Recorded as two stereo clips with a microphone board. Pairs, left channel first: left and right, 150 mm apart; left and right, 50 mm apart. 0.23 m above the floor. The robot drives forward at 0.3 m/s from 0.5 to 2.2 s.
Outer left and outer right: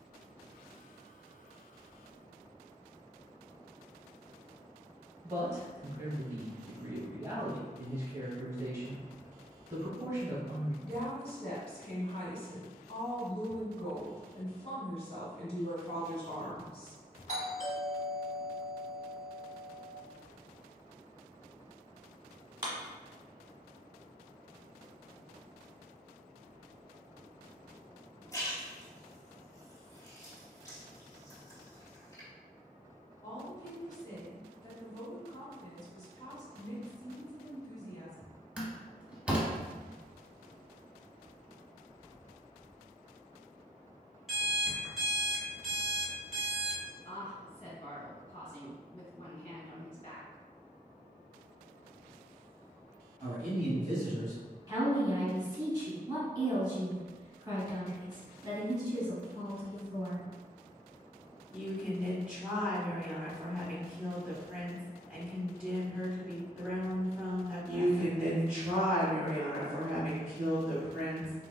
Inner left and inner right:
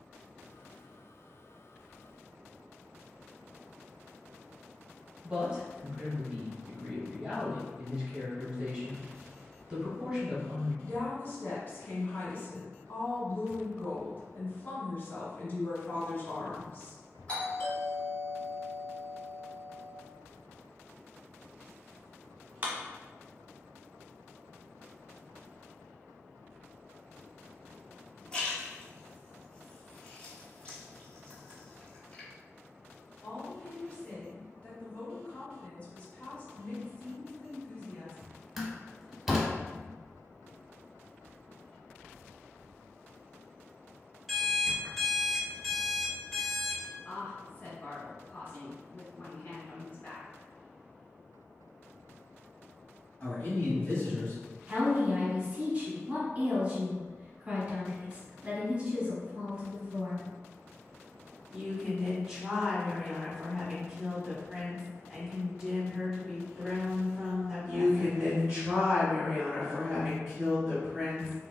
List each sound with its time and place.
5.2 s a man speaking: 20° right (ahead or behind), 1.0 m
10.8 s a woman speaking: 45° left (ahead or behind), 1.3 m
17.3 s a doorbell: 20° left (ahead or behind), 1.9 m
22.6 s a clap: 30° right (ahead or behind), 0.8 m
28.3 s a splash: 20° left (ahead or behind), 0.9 m
33.2 s a woman speaking: 25° left (ahead or behind), 1.4 m
38.6 s a door slam: 10° right (ahead or behind), 0.7 m
44.3 s an alarm clock: centre (ahead or behind), 1.0 m
47.0 s a woman speaking: 40° left (ahead or behind), 1.5 m
53.2 s a man speaking: 30° left (ahead or behind), 1.3 m
54.7 s a woman speaking: 25° right (ahead or behind), 1.6 m
61.5 s a woman speaking: 10° right (ahead or behind), 1.2 m
67.7 s a woman speaking: 10° right (ahead or behind), 1.5 m